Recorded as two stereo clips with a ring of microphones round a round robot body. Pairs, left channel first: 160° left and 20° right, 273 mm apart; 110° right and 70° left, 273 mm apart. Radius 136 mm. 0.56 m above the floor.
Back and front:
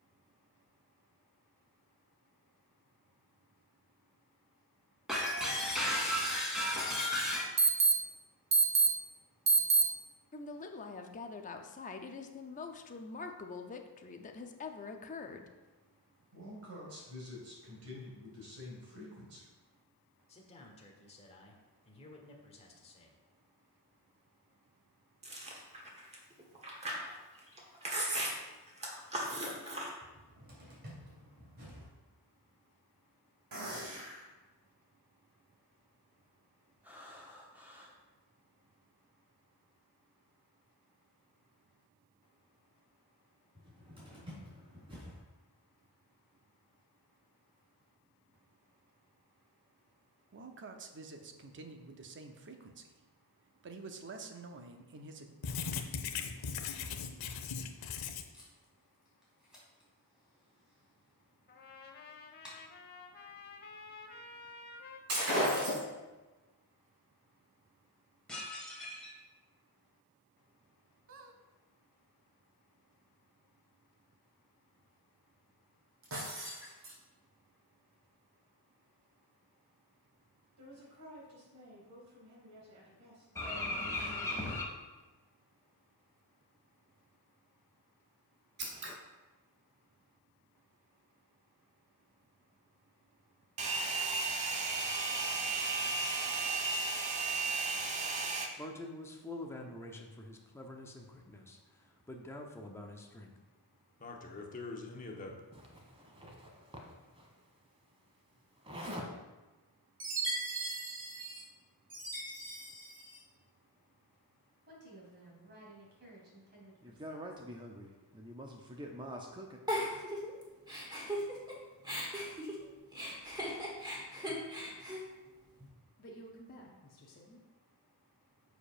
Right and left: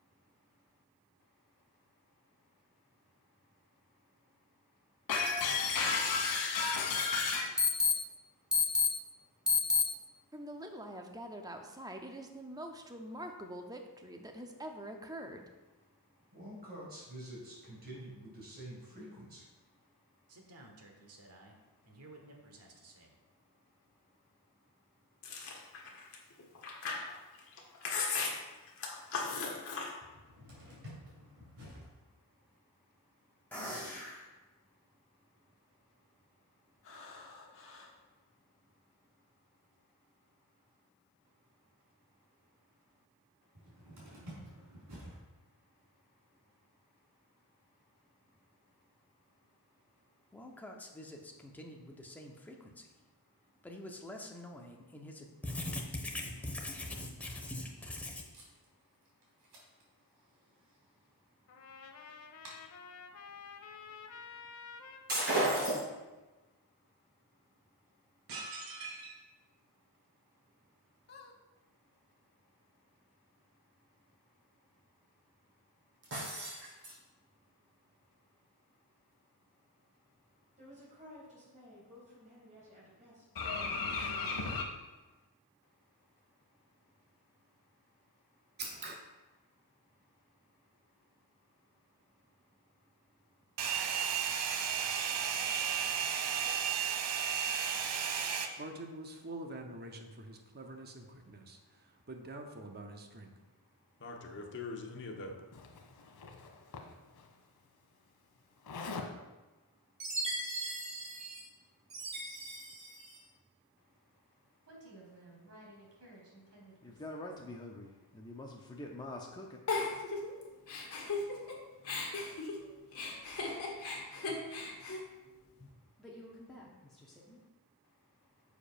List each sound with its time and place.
5.1 s breaking glass: 110° right, 1.4 m
7.6 s an alarm: 15° right, 1.0 m
10.3 s a woman speaking: 130° left, 0.6 m
16.3 s a man speaking: 15° left, 3.5 m
20.3 s a man speaking: 90° left, 1.4 m
25.2 s chewing: 85° right, 1.5 m
30.0 s a cupboard door: 30° left, 2.5 m
33.5 s a gunshot: 30° right, 3 m
36.8 s breathing: 105° right, 1.2 m
43.5 s a cupboard door: 50° left, 3.5 m
50.3 s a man speaking: 30° right, 0.7 m
55.4 s writing: 165° left, 0.7 m
58.3 s tape being pulled: 65° left, 3 m
61.5 s a trumpet: 145° right, 0.8 m
65.1 s breaking glass: 10° left, 4.5 m
68.3 s dishes clattering: 70° left, 1.8 m
71.1 s a squeak: 60° right, 0.7 m
76.0 s breaking glass: 20° left, 4 m
80.6 s a woman speaking: 5° left, 3.5 m
83.3 s a bird: 125° right, 1.2 m
88.6 s scissors: 20° left, 1.6 m
93.6 s a hair dryer: 40° left, 0.7 m
98.6 s a man speaking: 85° left, 0.8 m
104.0 s a man speaking: 150° right, 1.0 m
105.5 s a zipper: 95° right, 1.1 m
110.0 s a chime: 5° left, 1.5 m
111.9 s a chime: 35° left, 3.5 m
114.7 s a woman speaking: 30° left, 3 m
116.8 s a man speaking: 65° right, 0.6 m
119.7 s a giggle: 95° right, 1.7 m
126.0 s a woman speaking: 160° left, 1.0 m